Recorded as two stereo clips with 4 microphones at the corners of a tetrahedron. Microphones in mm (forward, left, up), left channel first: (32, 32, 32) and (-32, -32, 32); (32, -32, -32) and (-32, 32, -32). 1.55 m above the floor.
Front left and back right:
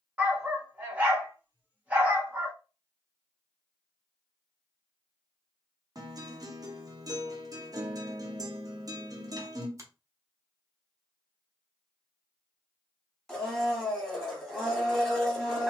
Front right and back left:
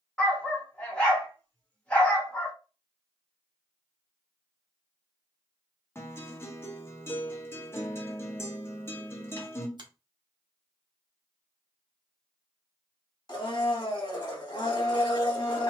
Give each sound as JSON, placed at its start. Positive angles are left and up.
{"t": 0.2, "sound": "a dog barking", "azimuth_deg": -95, "distance_m": 0.9}
{"t": 6.0, "sound": "a guitar", "azimuth_deg": -105, "distance_m": 0.6}
{"t": 9.8, "sound": "a finger snap", "azimuth_deg": 170, "distance_m": 0.8}
{"t": 13.3, "sound": "a blender", "azimuth_deg": -40, "distance_m": 1.2}